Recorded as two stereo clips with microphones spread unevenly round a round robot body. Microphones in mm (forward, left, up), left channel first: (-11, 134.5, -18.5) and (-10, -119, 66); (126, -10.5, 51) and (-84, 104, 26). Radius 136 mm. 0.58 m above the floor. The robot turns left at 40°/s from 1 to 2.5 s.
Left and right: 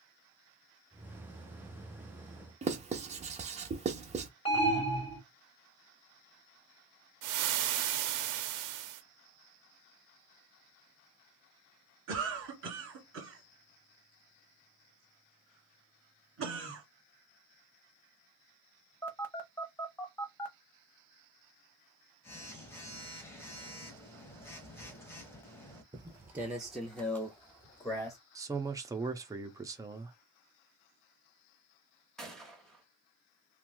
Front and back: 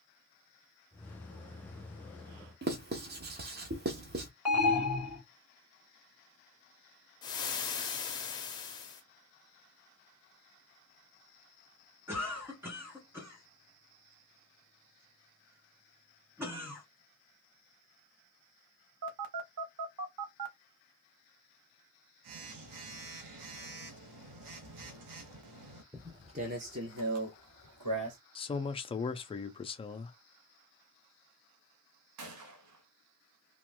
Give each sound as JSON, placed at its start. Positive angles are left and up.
{"t": 2.6, "sound": "writing", "azimuth_deg": -160, "distance_m": 0.8}
{"t": 4.5, "sound": "an alarm", "azimuth_deg": 75, "distance_m": 2.5}
{"t": 7.2, "sound": "frying", "azimuth_deg": -105, "distance_m": 0.6}
{"t": 12.1, "sound": "a cough", "azimuth_deg": -135, "distance_m": 1.7}
{"t": 19.0, "sound": "a phone buzzing", "azimuth_deg": 175, "distance_m": 0.7}
{"t": 25.9, "sound": "footsteps", "azimuth_deg": -115, "distance_m": 0.6}
{"t": 28.4, "sound": "a man speaking", "azimuth_deg": 20, "distance_m": 0.6}
{"t": 32.2, "sound": "a gunshot", "azimuth_deg": 180, "distance_m": 0.8}